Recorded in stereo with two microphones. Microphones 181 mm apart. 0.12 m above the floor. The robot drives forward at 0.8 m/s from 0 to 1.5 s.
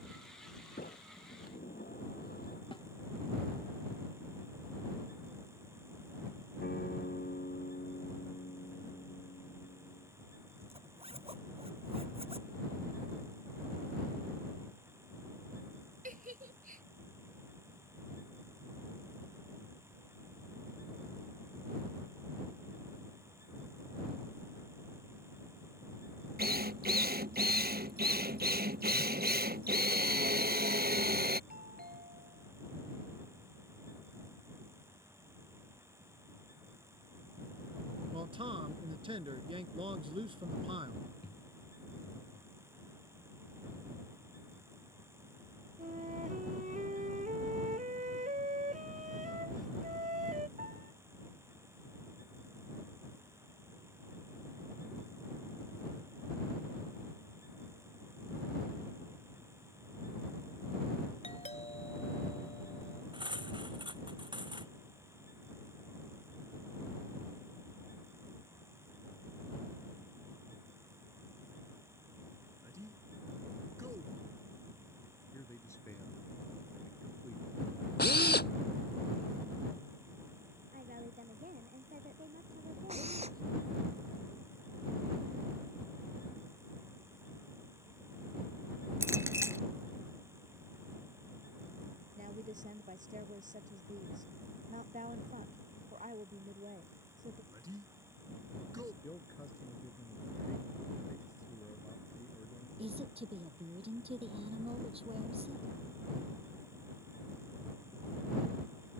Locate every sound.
0.8 s a sliding door: 60° left (ahead or behind); by 2.6 s 70° left (ahead or behind)
2.7 s a snare drum: 30° left (ahead or behind)
6.6 s a guitar: 75° left (ahead or behind)
10.6 s a zipper: 35° right (ahead or behind)
16.0 s a giggle: 50° right (ahead or behind)
26.4 s a drill: 70° right (ahead or behind)
31.5 s a doorbell: 60° right (ahead or behind)
38.1 s a man speaking: 30° right (ahead or behind)
41.2 s footsteps: 35° left (ahead or behind); by 44.7 s 30° left (ahead or behind)
45.8 s a flute: 50° right (ahead or behind)
50.6 s a piano: 55° right (ahead or behind)
61.2 s a doorbell: 40° left (ahead or behind)
63.1 s cutlery clinking: 25° right (ahead or behind)
72.6 s a man speaking: 20° right (ahead or behind)
75.3 s a man speaking: 15° left (ahead or behind)
78.0 s a drill: 75° left (ahead or behind)
80.7 s a woman speaking: 55° right (ahead or behind)
82.9 s a drill: 40° right (ahead or behind)
89.0 s a clink: 15° right (ahead or behind)
92.2 s a woman speaking: 45° right (ahead or behind)
97.5 s a man speaking: 20° right (ahead or behind)
99.0 s a man speaking: 20° left (ahead or behind)
102.8 s a woman speaking: 35° right (ahead or behind)